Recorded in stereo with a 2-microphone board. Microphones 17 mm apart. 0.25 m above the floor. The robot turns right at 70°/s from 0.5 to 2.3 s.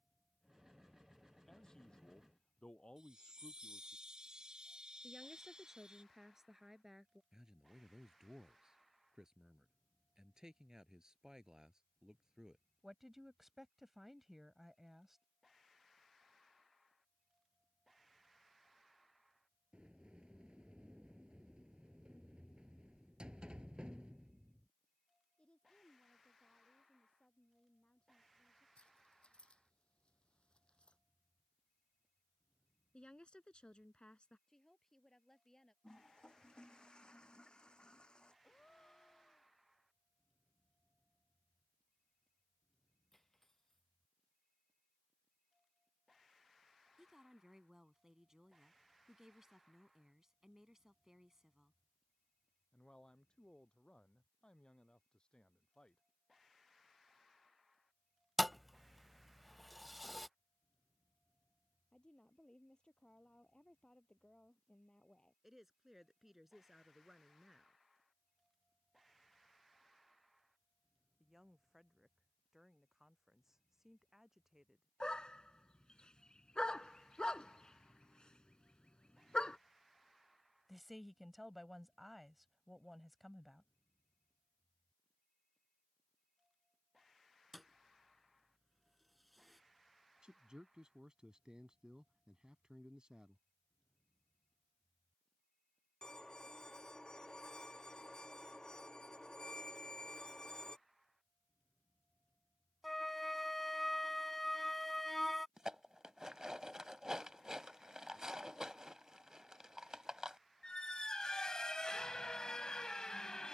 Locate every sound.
1.5 s a man speaking: 25° left; by 4.0 s 85° left
3.0 s a chime: 45° right (ahead or behind)
5.0 s a woman speaking: 25° right (ahead or behind)
7.3 s a man speaking: 35° right (ahead or behind)
12.8 s a woman speaking: 20° right (ahead or behind)
19.7 s a sliding door: 70° right (ahead or behind)
25.4 s a woman speaking: 75° left (ahead or behind)
28.8 s keys jangling: 80° left
32.9 s a woman speaking: 70° left (ahead or behind)
34.5 s a woman speaking: 30° left (ahead or behind)
35.8 s a toilet flushing: 55° left (ahead or behind)
38.4 s a gasp: 35° left (ahead or behind)
43.1 s cutlery clinking: 20° left (ahead or behind)
47.0 s a woman speaking: 30° right (ahead or behind)
52.7 s a man speaking: 55° left (ahead or behind)
58.4 s a thud: centre (ahead or behind)
61.9 s a woman speaking: 55° left (ahead or behind)
65.4 s a woman speaking: 15° right (ahead or behind)
71.2 s a woman speaking: 25° right (ahead or behind)
75.0 s a dog barking: 60° left (ahead or behind)
80.7 s a woman speaking: 5° right (ahead or behind)
87.5 s a thud: centre (ahead or behind)
90.2 s a man speaking: 55° right (ahead or behind)
96.0 s a violin: 45° left (ahead or behind)
102.8 s a flute: 15° left (ahead or behind)
105.6 s dishes clattering: 35° right (ahead or behind)
110.6 s a squeak: 45° left (ahead or behind)